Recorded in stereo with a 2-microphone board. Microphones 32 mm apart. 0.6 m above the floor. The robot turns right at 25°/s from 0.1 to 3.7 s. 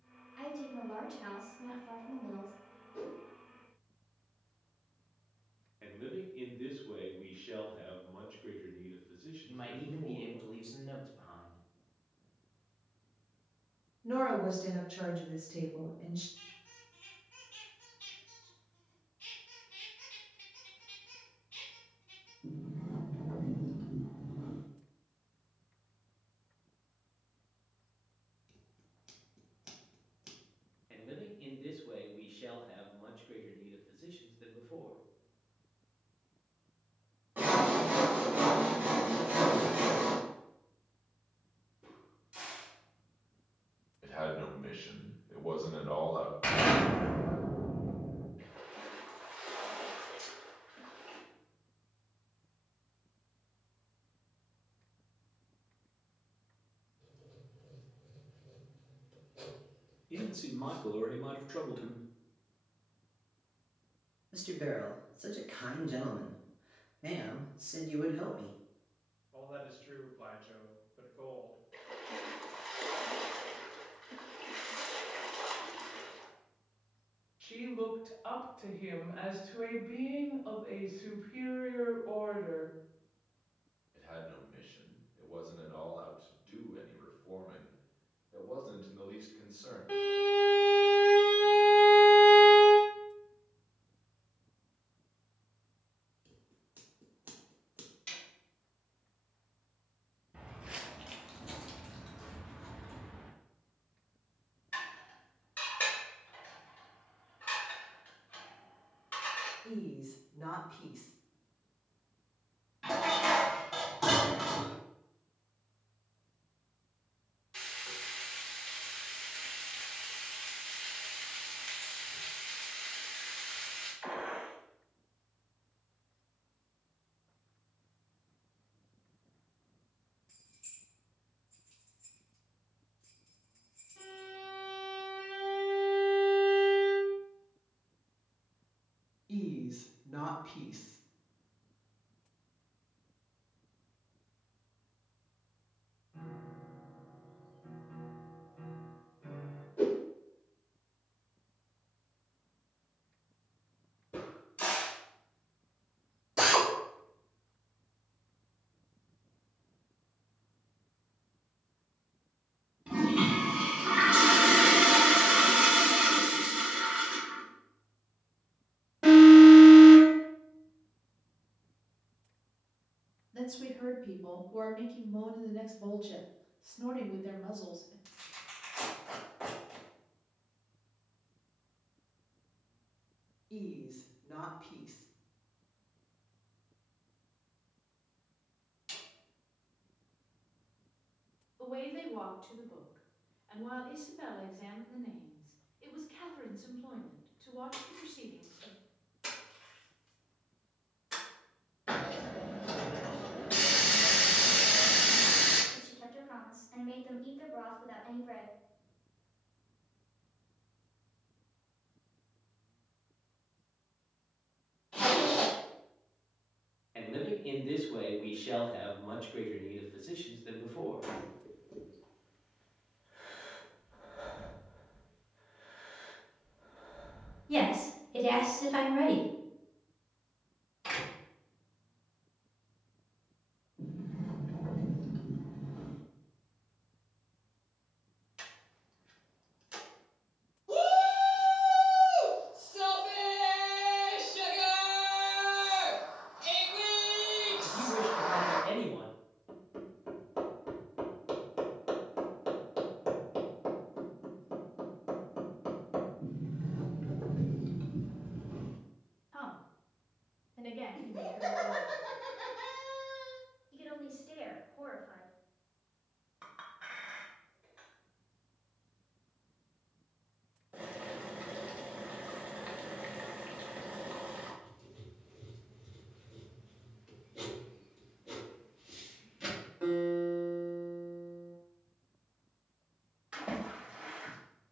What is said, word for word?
I live in a large house not far from the mills. And living in this way, we shall have much greater need of You physicians might than even be able before. to leave some notes behind. Nora was to have charge of this table, and sh- And living in this way, we shall have much greater need of physicians than before. It had no mission. It wasn't at all out. He hadn't seen Michael, or he might have troubled him. Mister Barrel, such a kind gentleman. Ma'am said you would help me. All that is true, replied Joe, but gold. She looked up to him as to a being of a superior order. It had no mission. It wasn't at all out to do any reforming. It wasn't in the least concerned. Ease, not peace. Ease, not peace. Next we heard people who are making moan in the next bowl chip, snorting with their muzzles. Ease, not peace. Away they walked to the book, and while Isabella examined the names, it was Catherine's employment to watch the proceedings of But she kept her promise and made them eat their broth without any bread. And living in this way, we shall have much greater need of physicians than before. Yes, it asks if I'm ready. Selfish sugar! Eight weeks! If you wish to harm anyone, come. And again he made her go. He could only stare, horrified.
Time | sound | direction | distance
0.4 | a woman speaking | 10° right (ahead or behind) | 1.2 m
2.9 | a whoosh | 50° left (ahead or behind) | 1.8 m
5.8 | a man speaking | 30° right (ahead or behind) | 0.6 m
9.5 | a man speaking | 15° left (ahead or behind) | 0.6 m
14.0 | a woman speaking | 25° right (ahead or behind) | 0.7 m
16.4 | a squeak | 65° left (ahead or behind) | 1.1 m
22.4 | a sliding door | 15° right (ahead or behind) | 1.7 m
28.5 | scissors | 20° right (ahead or behind) | 0.6 m
30.9 | a man speaking | 5° right (ahead or behind) | 0.6 m
37.4 | sawing | 70° right (ahead or behind) | 1.1 m
41.8 | a crack | 35° right (ahead or behind) | 1.0 m
44.0 | a man speaking | 20° left (ahead or behind) | 1.7 m
46.4 | an explosion | 70° left (ahead or behind) | 0.8 m
48.4 | a splash | 40° right (ahead or behind) | 0.9 m
50.2 | a camera shutter | 5° left (ahead or behind) | 1.6 m
57.0 | writing | 25° right (ahead or behind) | 1.3 m
60.1 | a man speaking | 25° left (ahead or behind) | 0.6 m
64.3 | a man speaking | 35° right (ahead or behind) | 0.7 m
69.3 | a man speaking | 45° right (ahead or behind) | 1.4 m
71.7 | a splash | 5° left (ahead or behind) | 0.6 m
77.4 | a woman speaking | 30° right (ahead or behind) | 1.4 m
83.9 | a man speaking | 45° right (ahead or behind) | 1.2 m
89.9 | a violin | 80° left | 0.5 m
96.2 | scissors | 75° right (ahead or behind) | 0.6 m
98.1 | a snare drum | 40° left (ahead or behind) | 1.3 m
100.3 | footsteps | 35° right (ahead or behind) | 0.7 m
104.7 | dishes clattering | 65° left (ahead or behind) | 0.9 m
109.6 | a woman speaking | centre (ahead or behind) | 1.3 m
112.8 | dishes clattering | centre (ahead or behind) | 0.6 m
117.5 | frying | 20° left (ahead or behind) | 1.0 m
124.0 | a gunshot | 40° right (ahead or behind) | 0.7 m
130.3 | keys jangling | 10° left (ahead or behind) | 1.6 m
134.0 | a violin | 5° right (ahead or behind) | 1.9 m
139.3 | a woman speaking | 5° right (ahead or behind) | 0.6 m
146.1 | a piano | 20° left (ahead or behind) | 1.0 m
149.8 | a whoosh | 70° left (ahead or behind) | 0.6 m
154.1 | a crack | 55° left (ahead or behind) | 0.6 m
156.4 | a drill | 25° right (ahead or behind) | 1.4 m
162.9 | a toilet flushing | 40° right (ahead or behind) | 0.8 m
169.0 | an alarm | 10° right (ahead or behind) | 1.9 m
173.3 | a woman speaking | 25° right (ahead or behind) | 0.8 m
178.1 | tearing paper | 5° right (ahead or behind) | 1.5 m
183.5 | a woman speaking | 15° left (ahead or behind) | 0.7 m
188.9 | a snare drum | 5° right (ahead or behind) | 1.3 m
191.6 | a woman speaking | 25° left (ahead or behind) | 1.6 m
197.7 | a splash | 10° right (ahead or behind) | 1.1 m
201.9 | a hiss | 55° left (ahead or behind) | 1.2 m
205.7 | a woman speaking | 35° left (ahead or behind) | 1.6 m
214.9 | a zipper | 30° left (ahead or behind) | 1.5 m
216.9 | a man speaking | 25° left (ahead or behind) | 1.0 m
221.0 | breathing | centre (ahead or behind) | 1.1 m
227.5 | a woman speaking | 10° right (ahead or behind) | 1.6 m
230.8 | a door slam | 5° right (ahead or behind) | 1.4 m
233.8 | a sliding door | 25° left (ahead or behind) | 1.8 m
238.4 | breathing | 35° right (ahead or behind) | 0.5 m
240.7 | a shout | 5° left (ahead or behind) | 1.6 m
247.6 | a woman speaking | 40° left (ahead or behind) | 1.6 m
249.5 | hammering | centre (ahead or behind) | 1.3 m
256.2 | a sliding door | 65° right (ahead or behind) | 0.5 m
259.3 | a woman speaking | 30° left (ahead or behind) | 0.7 m
260.9 | laughter | centre (ahead or behind) | 0.9 m
263.7 | a woman speaking | 20° left (ahead or behind) | 1.6 m
266.4 | a clink | 30° right (ahead or behind) | 0.6 m
270.7 | boiling | 60° right (ahead or behind) | 0.6 m
274.6 | writing | 10° right (ahead or behind) | 0.9 m
279.8 | a guitar | 60° right (ahead or behind) | 0.8 m
283.3 | a splash | 30° right (ahead or behind) | 1.4 m